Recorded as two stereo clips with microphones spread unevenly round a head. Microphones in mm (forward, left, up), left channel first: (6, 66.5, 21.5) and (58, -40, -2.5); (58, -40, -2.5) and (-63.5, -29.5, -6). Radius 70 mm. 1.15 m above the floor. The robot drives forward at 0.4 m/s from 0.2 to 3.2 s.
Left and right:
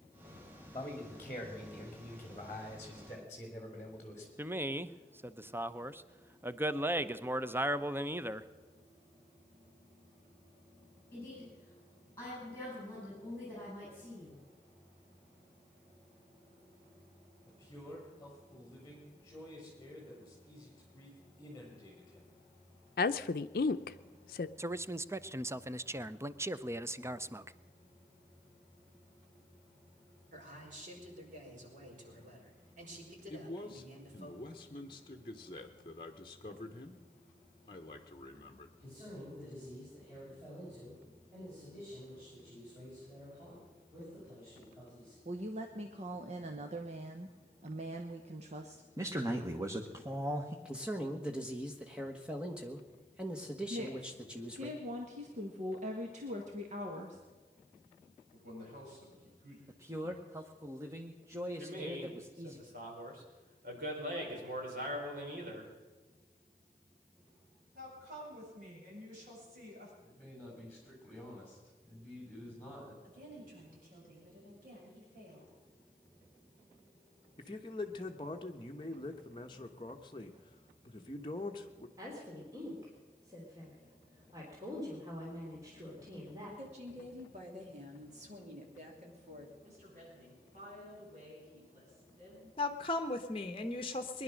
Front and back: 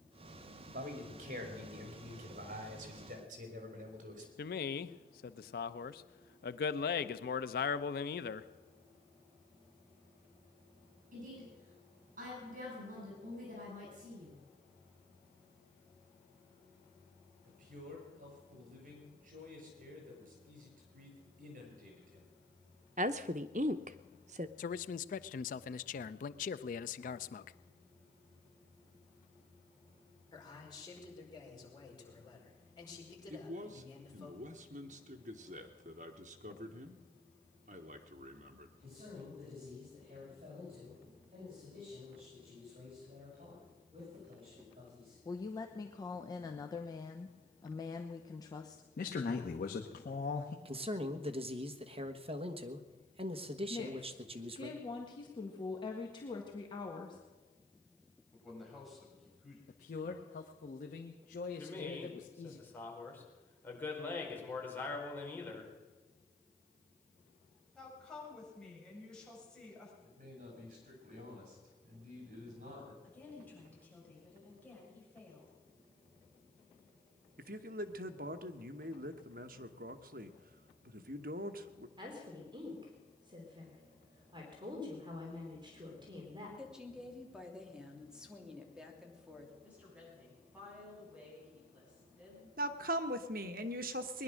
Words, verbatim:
Tommy didn't care to meet the uncommunicative eyes whose depths he had never been able to explore. To me, said the sawhorse, a good leg is more desirable than either. Indeed, I am down from London only that I might see you. The pure, healthful, living, joyous air that was easy to breathe inundated him. As for the ink, said Sir Richmond, stretched himself in his chair and blinked cheerfully at a cigar smoke. Her eyes shifted their gaze away to her letter, and she picked it, it up and began to fold. It was the Westminster Gazette that I discovered him. I like to remember it. Concerning the disease that Herod fell into, and the sedition which the Jews raised thereupon, with the punishment of these. Will you let me call in another man? A man we can trust? Mister Knightley was a tall... Concerning the disease that Herod fell into, and the sedition Nay, which the Jews raised. Give one teaspoonful every two or three hours. Upon the house of a pure, healthful, living, joyous to me, air that was easy. Said the sawhorse, a good leg is more desirable than either. Now come with me, and you shall see a... It may not be strictly honest. Indeed, it is not. Again he tried to kill David, and again he failed. If you can lick Ted Barton, you may lick the Master of Groxley. But if you don't... As for the ink, said Fairy, I told you how I managed to obtain that. Catching Davy by the hand and swinging it back and forth. Mister Bentley filed away heedless. Then... Now come with me, and you shall see.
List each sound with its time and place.
0.7 s a man speaking: 165° right, 2.5 m; by 4.3 s 170° right, 3.5 m
4.4 s a man speaking: 5° left, 0.7 m
11.1 s a woman speaking: 170° right, 8.5 m
17.5 s a man speaking: 175° right, 7 m
23.0 s a woman speaking: 130° left, 0.6 m
24.6 s a man speaking: 5° right, 0.6 m
30.3 s a man speaking: 60° right, 5 m
33.3 s a man speaking: 175° left, 1.2 m
38.8 s a man speaking: 145° right, 6.5 m
45.2 s a woman speaking: 65° right, 1.0 m
49.0 s a man speaking: 5° right, 1.2 m
50.6 s a man speaking: 145° right, 1.3 m
53.7 s a woman speaking: 60° right, 1.8 m
58.3 s a man speaking: 95° right, 7 m
59.7 s a man speaking: 10° right, 1.2 m
61.6 s a man speaking: 80° right, 4.5 m
67.8 s a woman speaking: 90° right, 7.5 m
70.0 s a man speaking: 165° right, 8 m
73.0 s a woman speaking: 80° right, 6.5 m
77.4 s a man speaking: 175° left, 1.0 m
82.0 s a woman speaking: 135° right, 3.5 m
86.6 s a woman speaking: 100° right, 3 m
89.6 s a woman speaking: 105° right, 9.5 m
92.6 s a woman speaking: 175° left, 1.1 m